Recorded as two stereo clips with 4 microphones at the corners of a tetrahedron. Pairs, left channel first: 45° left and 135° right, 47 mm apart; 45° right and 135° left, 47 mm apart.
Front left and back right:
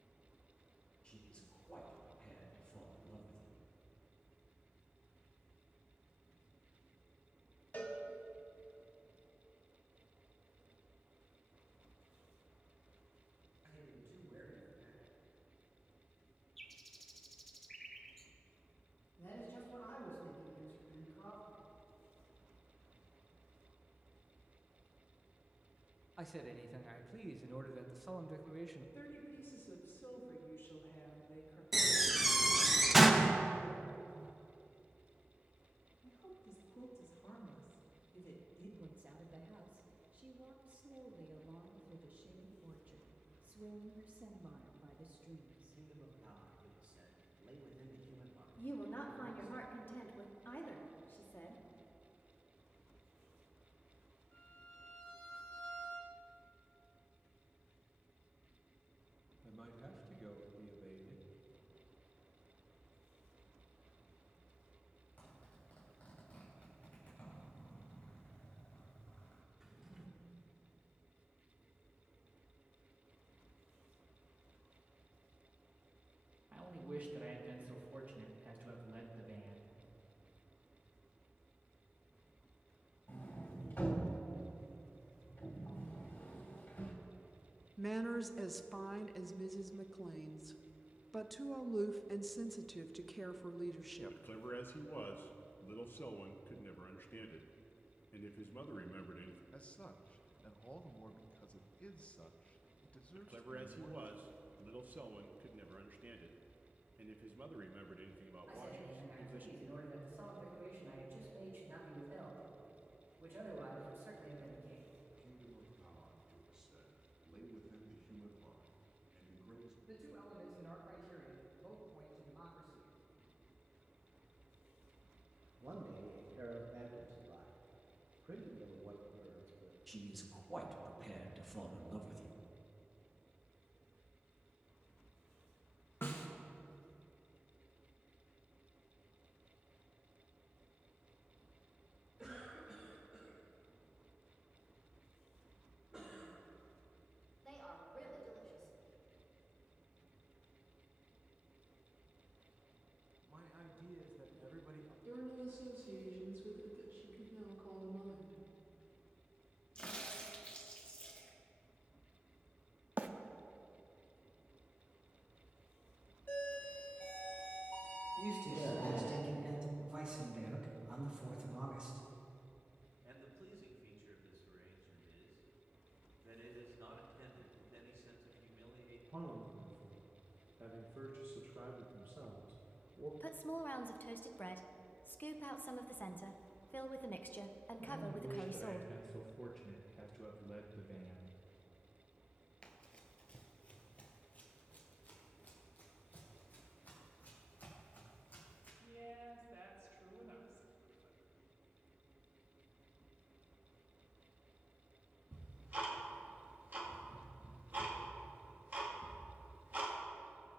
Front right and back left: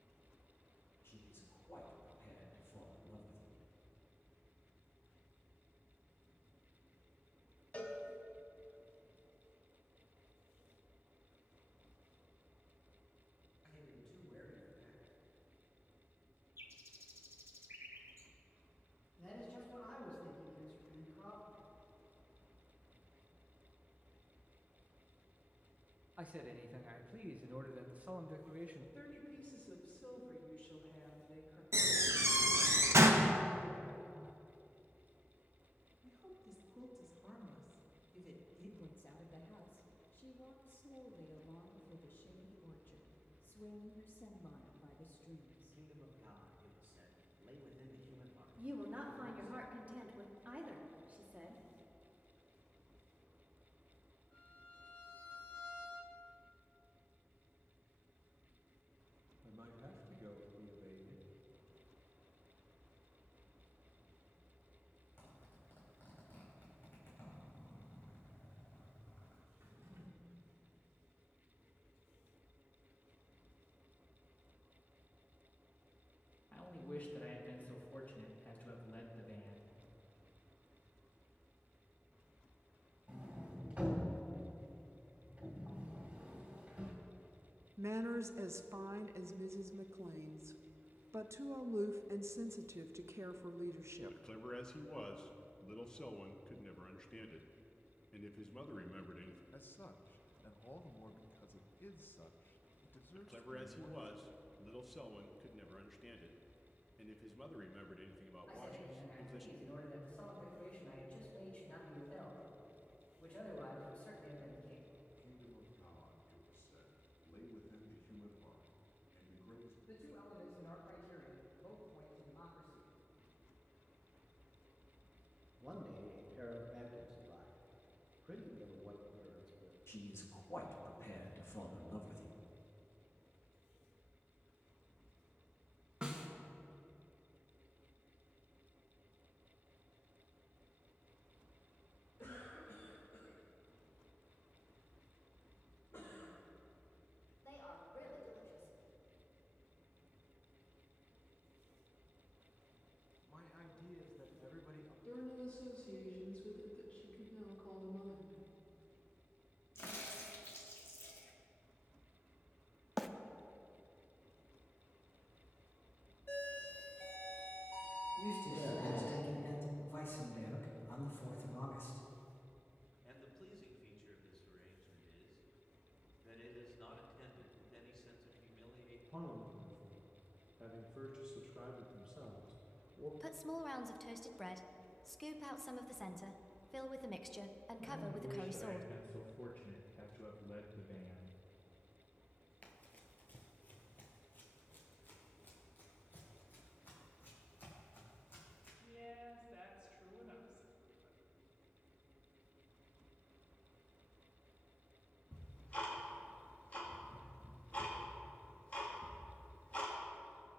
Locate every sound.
1.0 s a man speaking: 25° right, 4 m
7.7 s a cowbell: 5° left, 1.5 m
13.6 s a man speaking: 120° right, 4 m
16.6 s a bird: 125° left, 0.9 m
19.2 s a man speaking: 15° left, 4 m
26.2 s a man speaking: 135° left, 0.7 m
28.9 s a woman speaking: 15° left, 3 m
31.7 s a door slam: 135° left, 0.8 m
36.0 s a woman speaking: 50° left, 2 m
38.8 s a woman speaking: 85° right, 1.1 m
45.7 s a man speaking: 175° left, 2.5 m
48.6 s a woman speaking: 80° left, 1.7 m
54.3 s a violin: straight ahead, 2.5 m
59.4 s a man speaking: 130° left, 1.1 m
65.2 s a zipper: 10° right, 4 m
69.6 s a drawer: 145° left, 1.8 m
76.5 s a man speaking: 90° right, 1.8 m
83.1 s a sliding door: 75° left, 2 m
87.8 s a woman speaking: 130° left, 0.6 m
94.1 s a man speaking: 25° left, 0.7 m
99.5 s a man speaking: 15° right, 0.7 m
103.1 s a man speaking: 140° right, 0.8 m
108.5 s a man speaking: 105° right, 3.5 m
115.2 s a man speaking: 65° right, 1.9 m
119.8 s a man speaking: 55° right, 1.3 m
125.6 s a man speaking: 150° right, 1.0 m
129.9 s a man speaking: 50° right, 1.7 m
136.0 s a snare drum: 70° left, 1.4 m
142.2 s a cough: 60° right, 3 m
147.4 s a woman speaking: 40° right, 3 m
153.2 s a man speaking: 105° right, 0.9 m
155.0 s a woman speaking: 105° right, 3.5 m
159.8 s a crack: 20° right, 1.6 m
163.0 s a bird: 135° right, 0.6 m
166.3 s a doorbell: straight ahead, 2.5 m
168.2 s a man speaking: 75° right, 3.5 m
173.0 s a man speaking: 120° right, 1.8 m
179.1 s a man speaking: 160° right, 1.1 m
183.2 s a woman speaking: 40° left, 0.7 m
187.8 s a man speaking: 35° right, 0.8 m
192.6 s running footsteps: 10° right, 1.3 m; by 198.7 s 5° right, 4 m
198.8 s a woman speaking: 160° right, 2 m
205.3 s ticking: 100° right, 2 m